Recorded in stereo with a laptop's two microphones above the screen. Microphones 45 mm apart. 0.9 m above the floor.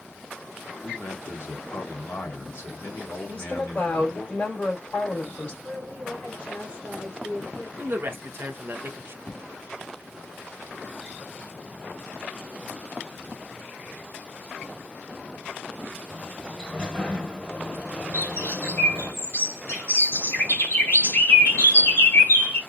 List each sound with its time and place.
0.8 s a man speaking: 80° left, 1.8 m
3.3 s a woman speaking: 40° left (ahead or behind), 2.5 m
5.6 s a woman speaking: 25° left (ahead or behind), 3 m
7.8 s a man speaking: 55° right (ahead or behind), 1.0 m
9.3 s an explosion: 60° left (ahead or behind), 1.9 m
16.1 s a sliding door: 25° left (ahead or behind), 1.5 m
18.1 s a bird: 65° left (ahead or behind), 1.8 m